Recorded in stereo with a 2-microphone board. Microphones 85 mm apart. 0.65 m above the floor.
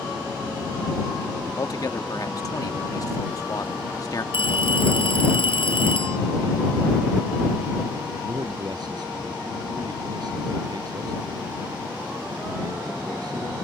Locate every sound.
1.6 s a man speaking: 40° left (ahead or behind)
4.3 s a phone ringing: 85° left
8.2 s a man speaking: 55° right (ahead or behind)